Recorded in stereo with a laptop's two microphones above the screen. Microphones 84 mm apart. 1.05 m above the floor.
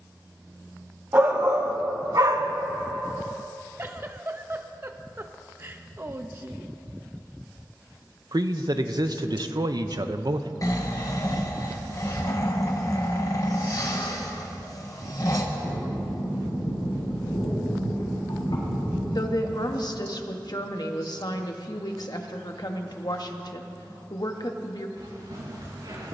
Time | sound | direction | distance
1.1 | a shout | 25° right (ahead or behind) | 1.5 m
3.8 | a giggle | 30° right (ahead or behind) | 0.7 m
8.3 | a man speaking | 60° right (ahead or behind) | 0.6 m
10.6 | snoring | 45° left (ahead or behind) | 1.0 m
15.5 | breathing | 70° left (ahead or behind) | 4.5 m
19.1 | a woman speaking | 60° left (ahead or behind) | 1.1 m
25.0 | footsteps | 65° right (ahead or behind) | 4.5 m